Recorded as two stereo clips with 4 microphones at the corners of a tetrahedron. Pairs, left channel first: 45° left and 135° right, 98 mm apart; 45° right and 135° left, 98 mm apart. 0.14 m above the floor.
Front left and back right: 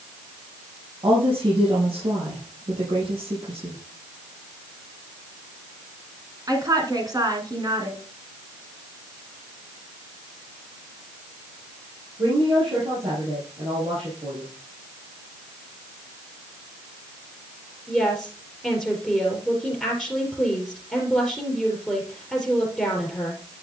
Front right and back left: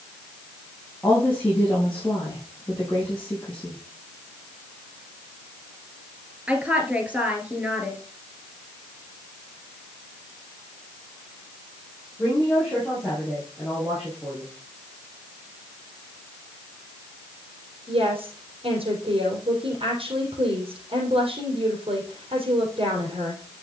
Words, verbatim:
All this he did on the sly, with the greatest secrecy. I caught Drake's eye. He nodded. Bring me your shirt on Saturday, and I'll wash it for you. Yes, answered Theo, looking actually pleased, and blushing beautifully as he looked down at her.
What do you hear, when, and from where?
1.0 s a woman speaking: 125° right, 5.5 m
6.5 s a woman speaking: 155° right, 2 m
12.2 s a woman speaking: 135° right, 4.5 m
17.9 s a woman speaking: 135° left, 3.5 m